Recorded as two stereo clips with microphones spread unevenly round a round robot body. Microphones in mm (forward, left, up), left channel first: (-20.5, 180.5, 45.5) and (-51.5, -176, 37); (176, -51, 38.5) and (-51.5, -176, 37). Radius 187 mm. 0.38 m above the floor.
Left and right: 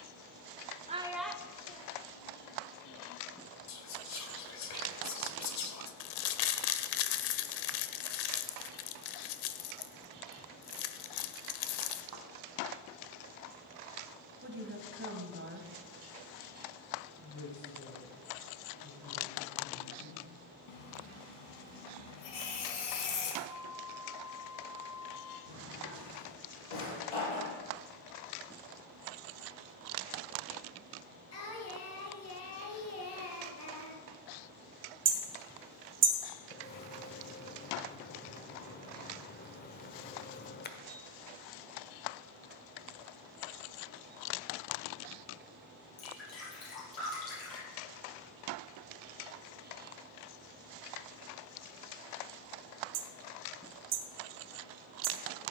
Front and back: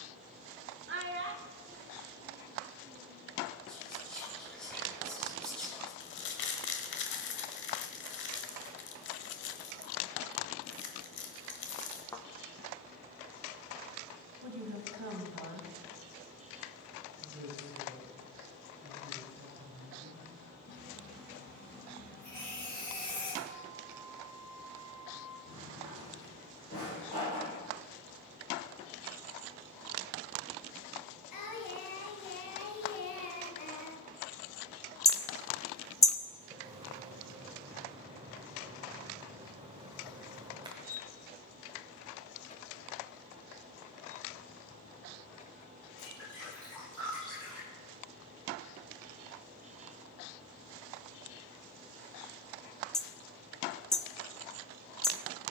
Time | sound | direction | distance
0.9 | a child speaking | 155° right | 0.7 m
3.7 | whispering | 115° left | 2 m
6.0 | crumpling | 80° left | 0.9 m
12.1 | a thud | 50° right | 2.5 m
14.4 | a woman speaking | 155° right | 2.5 m
17.2 | a woman speaking | 145° left | 7 m
20.7 | a running tap | 95° left | 2.5 m
23.4 | a flute | 35° left | 4.5 m
25.5 | a drawer | 100° left | 6 m
31.3 | singing | 30° left | 2.5 m
35.0 | hammering | 45° right | 1.2 m
36.5 | a splash | 140° left | 1.2 m
40.8 | a squeak | 35° right | 0.8 m
46.0 | dripping | 115° left | 7 m
52.9 | hammering | 60° right | 0.9 m